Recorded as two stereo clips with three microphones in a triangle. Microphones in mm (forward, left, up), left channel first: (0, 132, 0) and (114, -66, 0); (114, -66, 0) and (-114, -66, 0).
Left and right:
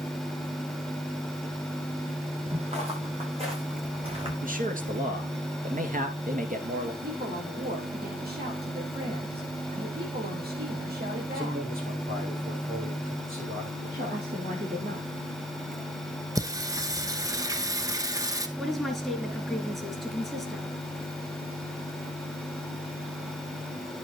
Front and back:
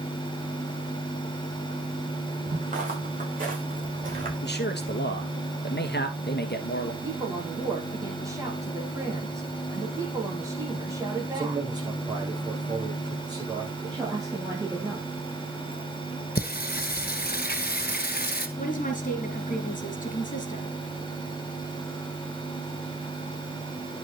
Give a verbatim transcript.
Be sure it's the law, but mayhap they may get more. The people on the wharf began to shout to their friends, and the people on the steamer shouted back. Some of them just went quiet for a fully survived. Shall ask him why he did not. What is my statement of grievances to consist of?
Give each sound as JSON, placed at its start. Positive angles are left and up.
{"t": 2.5, "sound": "footsteps", "azimuth_deg": -120, "distance_m": 5.5}
{"t": 4.4, "sound": "a man speaking", "azimuth_deg": -20, "distance_m": 1.7}
{"t": 7.0, "sound": "a woman speaking", "azimuth_deg": -105, "distance_m": 5.0}
{"t": 11.3, "sound": "a man speaking", "azimuth_deg": -105, "distance_m": 7.5}
{"t": 13.8, "sound": "a woman speaking", "azimuth_deg": -105, "distance_m": 6.0}
{"t": 16.4, "sound": "singing", "azimuth_deg": 10, "distance_m": 1.0}
{"t": 18.6, "sound": "a woman speaking", "azimuth_deg": 30, "distance_m": 2.0}